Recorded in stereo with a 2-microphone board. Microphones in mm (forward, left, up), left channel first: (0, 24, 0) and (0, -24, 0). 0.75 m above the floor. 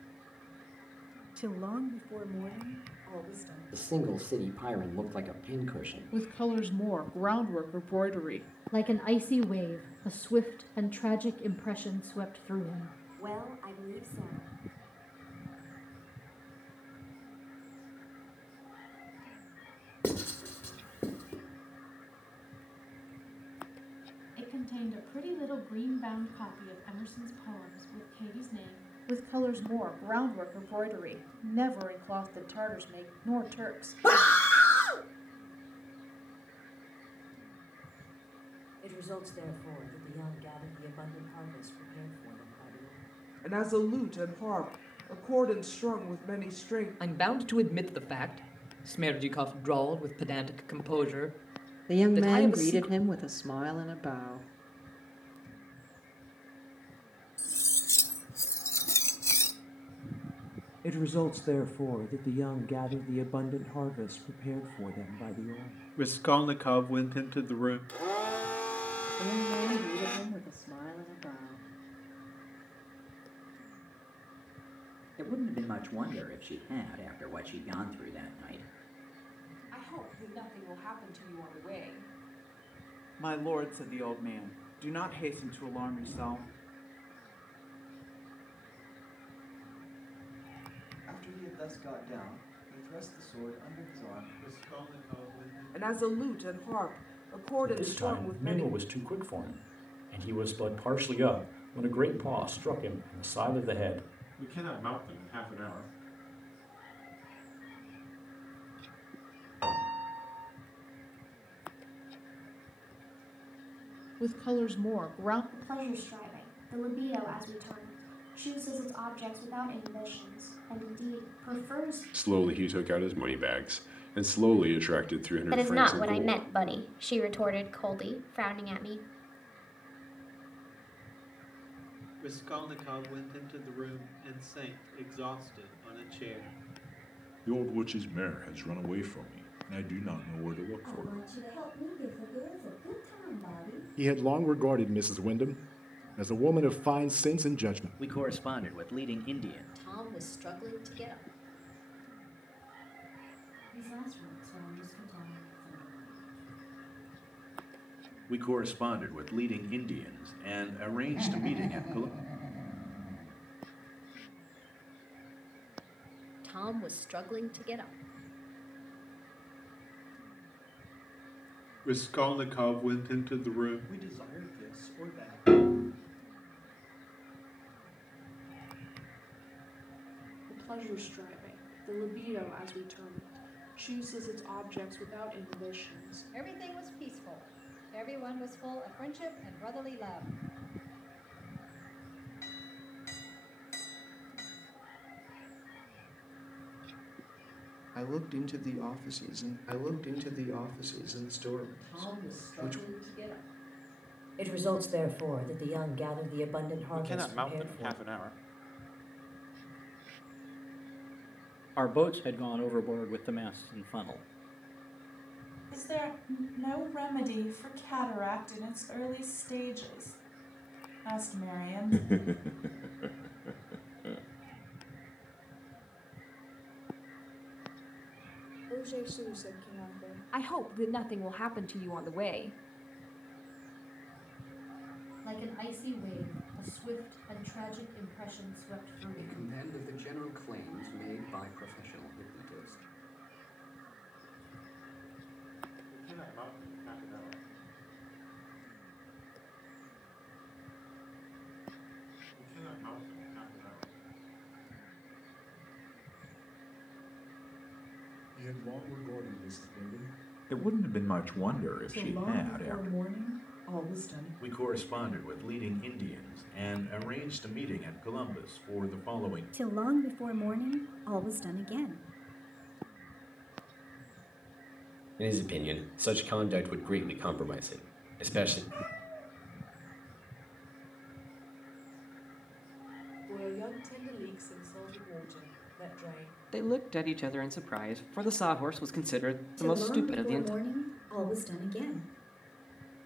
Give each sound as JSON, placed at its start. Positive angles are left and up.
{"t": 1.4, "sound": "a woman speaking", "side_deg": -20, "distance_m": 0.6}
{"t": 3.7, "sound": "a man speaking", "side_deg": -30, "distance_m": 1.5}
{"t": 6.1, "sound": "a woman speaking", "side_deg": 30, "distance_m": 0.7}
{"t": 8.7, "sound": "a woman speaking", "side_deg": 35, "distance_m": 0.6}
{"t": 13.2, "sound": "a woman speaking", "side_deg": -50, "distance_m": 2.5}
{"t": 20.0, "sound": "writing", "side_deg": 50, "distance_m": 1.5}
{"t": 24.4, "sound": "a woman speaking", "side_deg": 40, "distance_m": 4.0}
{"t": 29.1, "sound": "a woman speaking", "side_deg": -55, "distance_m": 1.2}
{"t": 34.0, "sound": "a scream", "side_deg": 55, "distance_m": 0.8}
{"t": 38.8, "sound": "a woman speaking", "side_deg": 70, "distance_m": 2.5}
{"t": 43.4, "sound": "a woman speaking", "side_deg": 10, "distance_m": 1.0}
{"t": 47.0, "sound": "a man speaking", "side_deg": 15, "distance_m": 1.0}
{"t": 51.9, "sound": "a woman speaking", "side_deg": -5, "distance_m": 0.6}
{"t": 57.4, "sound": "cutlery clinking", "side_deg": 75, "distance_m": 0.5}
{"t": 60.8, "sound": "a woman speaking", "side_deg": 50, "distance_m": 0.6}
{"t": 66.0, "sound": "a man speaking", "side_deg": 50, "distance_m": 0.6}
{"t": 67.9, "sound": "a blender", "side_deg": 30, "distance_m": 1.5}
{"t": 69.2, "sound": "a woman speaking", "side_deg": 45, "distance_m": 0.9}
{"t": 75.2, "sound": "a man speaking", "side_deg": -30, "distance_m": 1.1}
{"t": 79.7, "sound": "a woman speaking", "side_deg": 0, "distance_m": 4.5}
{"t": 83.2, "sound": "a woman speaking", "side_deg": 40, "distance_m": 1.3}
{"t": 85.8, "sound": "a whoosh", "side_deg": 20, "distance_m": 9.5}
{"t": 91.1, "sound": "a man speaking", "side_deg": 20, "distance_m": 4.0}
{"t": 94.4, "sound": "a man speaking", "side_deg": 20, "distance_m": 6.5}
{"t": 95.7, "sound": "a woman speaking", "side_deg": 40, "distance_m": 1.3}
{"t": 97.6, "sound": "a man speaking", "side_deg": -45, "distance_m": 1.6}
{"t": 104.4, "sound": "a man speaking", "side_deg": 30, "distance_m": 8.0}
{"t": 109.6, "sound": "a piano", "side_deg": -35, "distance_m": 2.0}
{"t": 114.2, "sound": "a woman speaking", "side_deg": 15, "distance_m": 0.9}
{"t": 115.5, "sound": "a woman speaking", "side_deg": -40, "distance_m": 4.0}
{"t": 122.1, "sound": "a man speaking", "side_deg": -25, "distance_m": 0.8}
{"t": 125.5, "sound": "a woman speaking", "side_deg": 10, "distance_m": 1.0}
{"t": 132.2, "sound": "a man speaking", "side_deg": -20, "distance_m": 1.7}
{"t": 137.5, "sound": "a man speaking", "side_deg": -5, "distance_m": 0.9}
{"t": 140.8, "sound": "a woman speaking", "side_deg": 80, "distance_m": 5.5}
{"t": 144.0, "sound": "a man speaking", "side_deg": -25, "distance_m": 0.6}
{"t": 148.0, "sound": "a man speaking", "side_deg": 20, "distance_m": 0.6}
{"t": 149.8, "sound": "a woman speaking", "side_deg": 5, "distance_m": 3.0}
{"t": 153.7, "sound": "a woman speaking", "side_deg": 5, "distance_m": 5.5}
{"t": 158.3, "sound": "a man speaking", "side_deg": -25, "distance_m": 1.2}
{"t": 161.1, "sound": "laughter", "side_deg": 10, "distance_m": 4.5}
{"t": 166.4, "sound": "a woman speaking", "side_deg": -30, "distance_m": 0.8}
{"t": 171.8, "sound": "a man speaking", "side_deg": 40, "distance_m": 1.5}
{"t": 173.9, "sound": "a man speaking", "side_deg": 20, "distance_m": 3.0}
{"t": 175.5, "sound": "a piano", "side_deg": 20, "distance_m": 2.0}
{"t": 180.5, "sound": "a woman speaking", "side_deg": -25, "distance_m": 1.7}
{"t": 186.3, "sound": "a woman speaking", "side_deg": 15, "distance_m": 1.4}
{"t": 192.4, "sound": "a clink", "side_deg": 90, "distance_m": 3.0}
{"t": 197.9, "sound": "a man speaking", "side_deg": 5, "distance_m": 0.8}
{"t": 199.7, "sound": "a man speaking", "side_deg": -30, "distance_m": 2.5}
{"t": 201.8, "sound": "a woman speaking", "side_deg": 30, "distance_m": 3.5}
{"t": 204.4, "sound": "a woman speaking", "side_deg": -40, "distance_m": 2.5}
{"t": 206.9, "sound": "a man speaking", "side_deg": 10, "distance_m": 0.8}
{"t": 211.8, "sound": "a man speaking", "side_deg": 45, "distance_m": 0.8}
{"t": 215.7, "sound": "a woman speaking", "side_deg": 65, "distance_m": 4.0}
{"t": 221.9, "sound": "laughter", "side_deg": 45, "distance_m": 0.7}
{"t": 228.7, "sound": "a woman speaking", "side_deg": 45, "distance_m": 1.8}
{"t": 230.3, "sound": "a woman speaking", "side_deg": 30, "distance_m": 0.7}
{"t": 235.2, "sound": "a woman speaking", "side_deg": 40, "distance_m": 5.5}
{"t": 239.2, "sound": "a man speaking", "side_deg": 65, "distance_m": 2.0}
{"t": 245.9, "sound": "a man speaking", "side_deg": 50, "distance_m": 2.0}
{"t": 252.4, "sound": "a man speaking", "side_deg": 5, "distance_m": 6.0}
{"t": 258.4, "sound": "a man speaking", "side_deg": 5, "distance_m": 2.5}
{"t": 260.5, "sound": "a man speaking", "side_deg": 40, "distance_m": 0.9}
{"t": 261.9, "sound": "a woman speaking", "side_deg": 25, "distance_m": 3.0}
{"t": 264.4, "sound": "a man speaking", "side_deg": 40, "distance_m": 2.0}
{"t": 269.5, "sound": "a woman speaking", "side_deg": -40, "distance_m": 0.8}
{"t": 275.2, "sound": "a man speaking", "side_deg": -35, "distance_m": 1.2}
{"t": 278.7, "sound": "a cat meowing", "side_deg": 55, "distance_m": 5.5}
{"t": 283.3, "sound": "a woman speaking", "side_deg": 70, "distance_m": 3.0}
{"t": 286.5, "sound": "a man speaking", "side_deg": 20, "distance_m": 0.7}
{"t": 289.6, "sound": "a woman speaking", "side_deg": 40, "distance_m": 1.9}